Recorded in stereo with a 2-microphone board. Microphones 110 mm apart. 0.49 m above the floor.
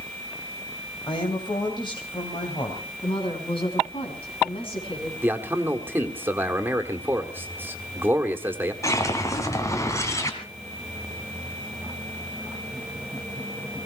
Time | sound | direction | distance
1.1 | a woman speaking | 45° left (ahead or behind) | 3 m
3.0 | a woman speaking | 55° left (ahead or behind) | 4.5 m
5.2 | a man speaking | 20° right (ahead or behind) | 1.5 m
8.8 | a whoosh | 25° left (ahead or behind) | 2.5 m